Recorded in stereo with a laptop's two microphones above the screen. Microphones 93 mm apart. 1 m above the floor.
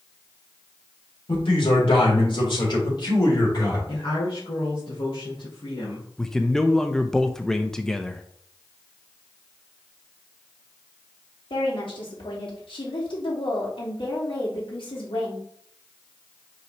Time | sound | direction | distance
1.3 | a man speaking | 80° left | 3.5 m
3.9 | a woman speaking | 75° left (ahead or behind) | 3 m
6.2 | a man speaking | 5° left (ahead or behind) | 0.6 m
11.5 | a woman speaking | 70° left (ahead or behind) | 2.5 m